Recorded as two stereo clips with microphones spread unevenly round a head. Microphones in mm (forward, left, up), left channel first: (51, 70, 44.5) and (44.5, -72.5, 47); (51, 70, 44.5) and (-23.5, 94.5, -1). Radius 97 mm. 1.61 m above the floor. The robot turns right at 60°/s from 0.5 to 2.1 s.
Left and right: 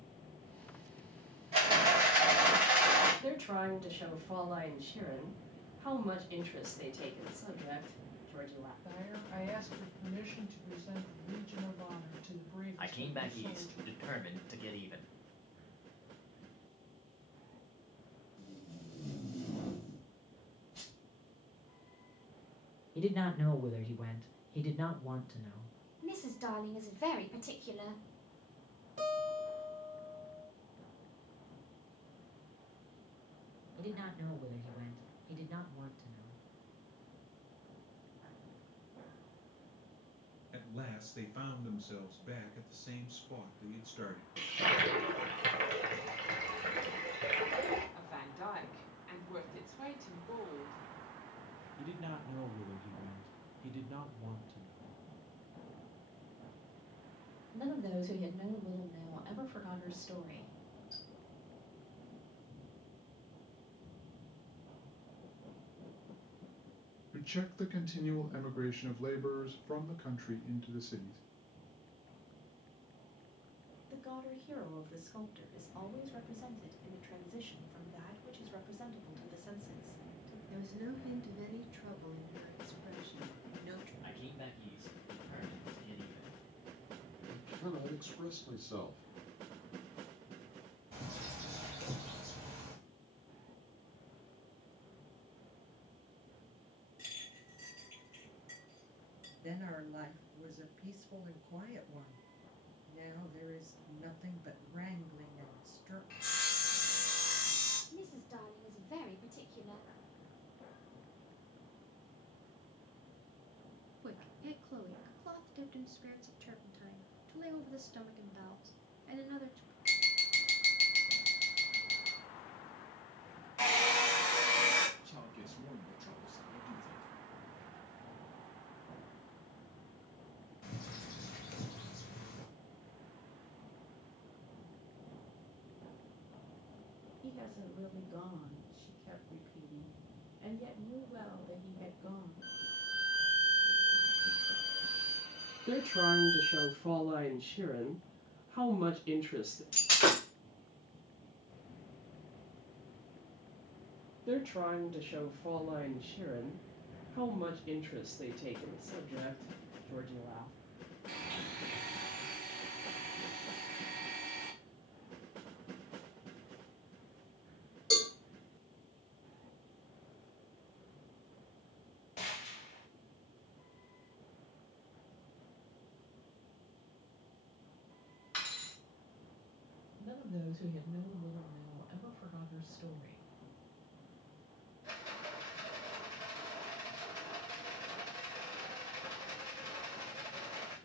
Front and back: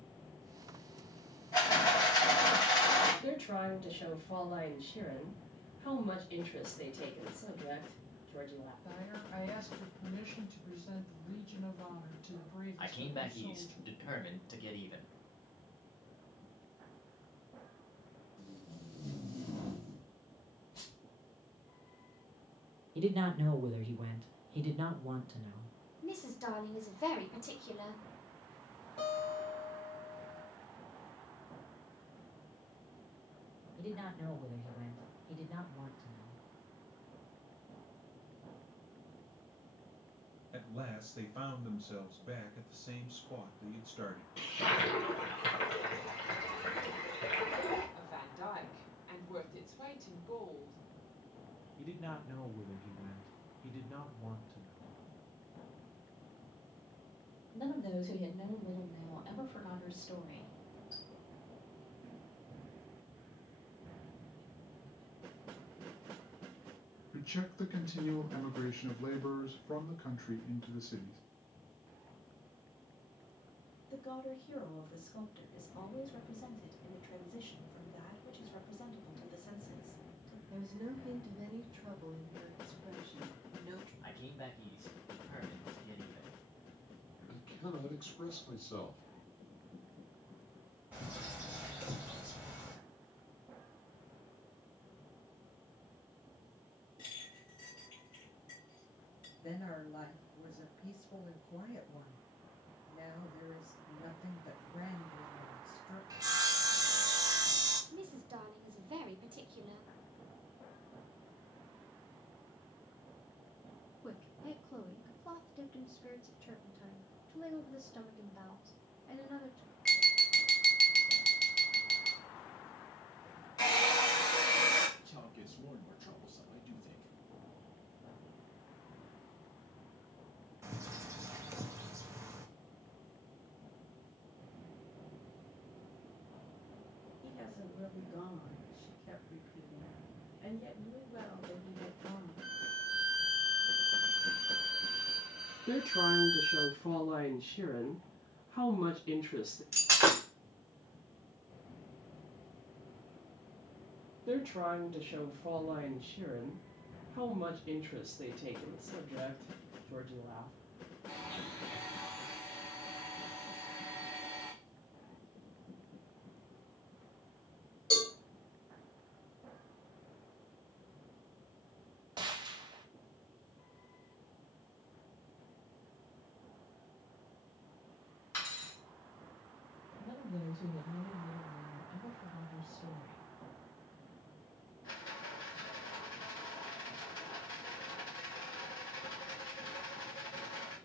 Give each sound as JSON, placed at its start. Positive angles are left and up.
{"t": 1.5, "sound": "a rattle", "azimuth_deg": -50, "distance_m": 1.4}
{"t": 3.2, "sound": "a woman speaking", "azimuth_deg": -25, "distance_m": 2.5}
{"t": 8.8, "sound": "a woman speaking", "azimuth_deg": -15, "distance_m": 3.0}
{"t": 12.8, "sound": "a man speaking", "azimuth_deg": 10, "distance_m": 1.1}
{"t": 18.4, "sound": "tape being pulled", "azimuth_deg": 0, "distance_m": 3.0}
{"t": 22.9, "sound": "a man speaking", "azimuth_deg": 170, "distance_m": 0.8}
{"t": 26.0, "sound": "a woman speaking", "azimuth_deg": 10, "distance_m": 1.4}
{"t": 29.0, "sound": "a guitar", "azimuth_deg": -55, "distance_m": 1.2}
{"t": 33.8, "sound": "a man speaking", "azimuth_deg": -115, "distance_m": 0.8}
{"t": 40.5, "sound": "a man speaking", "azimuth_deg": -135, "distance_m": 1.1}
{"t": 44.4, "sound": "a toilet flushing", "azimuth_deg": -55, "distance_m": 1.0}
{"t": 48.0, "sound": "a woman speaking", "azimuth_deg": 5, "distance_m": 2.0}
{"t": 51.8, "sound": "a man speaking", "azimuth_deg": -60, "distance_m": 0.6}
{"t": 57.5, "sound": "a woman speaking", "azimuth_deg": -20, "distance_m": 2.5}
{"t": 60.9, "sound": "a squeak", "azimuth_deg": -40, "distance_m": 1.5}
{"t": 67.1, "sound": "a man speaking", "azimuth_deg": 20, "distance_m": 2.0}
{"t": 73.9, "sound": "a woman speaking", "azimuth_deg": -10, "distance_m": 1.7}
{"t": 80.5, "sound": "a woman speaking", "azimuth_deg": -115, "distance_m": 0.6}
{"t": 84.0, "sound": "a man speaking", "azimuth_deg": 35, "distance_m": 1.5}
{"t": 87.3, "sound": "a man speaking", "azimuth_deg": -15, "distance_m": 3.0}
{"t": 90.9, "sound": "a bird", "azimuth_deg": -90, "distance_m": 1.3}
{"t": 97.0, "sound": "a clink", "azimuth_deg": -25, "distance_m": 3.0}
{"t": 99.4, "sound": "a woman speaking", "azimuth_deg": -60, "distance_m": 1.1}
{"t": 106.1, "sound": "sawing", "azimuth_deg": 120, "distance_m": 0.6}
{"t": 107.9, "sound": "a woman speaking", "azimuth_deg": 160, "distance_m": 0.6}
{"t": 114.0, "sound": "a woman speaking", "azimuth_deg": -85, "distance_m": 0.7}
{"t": 119.8, "sound": "tapping", "azimuth_deg": 45, "distance_m": 0.9}
{"t": 123.6, "sound": "a hair dryer", "azimuth_deg": 15, "distance_m": 2.5}
{"t": 125.0, "sound": "a man speaking", "azimuth_deg": -5, "distance_m": 3.0}
{"t": 130.6, "sound": "a bird", "azimuth_deg": 90, "distance_m": 0.7}
{"t": 137.2, "sound": "a woman speaking", "azimuth_deg": -30, "distance_m": 1.4}
{"t": 142.4, "sound": "a violin", "azimuth_deg": 35, "distance_m": 1.0}
{"t": 145.7, "sound": "a woman speaking", "azimuth_deg": -40, "distance_m": 1.8}
{"t": 149.7, "sound": "breaking glass", "azimuth_deg": 85, "distance_m": 1.7}
{"t": 154.3, "sound": "a woman speaking", "azimuth_deg": -155, "distance_m": 0.6}
{"t": 161.1, "sound": "a blender", "azimuth_deg": -75, "distance_m": 0.6}
{"t": 167.9, "sound": "a cowbell", "azimuth_deg": 0, "distance_m": 3.0}
{"t": 172.2, "sound": "a gunshot", "azimuth_deg": 115, "distance_m": 0.5}
{"t": 178.3, "sound": "cutlery clinking", "azimuth_deg": 5, "distance_m": 1.7}
{"t": 180.0, "sound": "a woman speaking", "azimuth_deg": -70, "distance_m": 0.9}
{"t": 184.8, "sound": "a rattle", "azimuth_deg": -25, "distance_m": 3.0}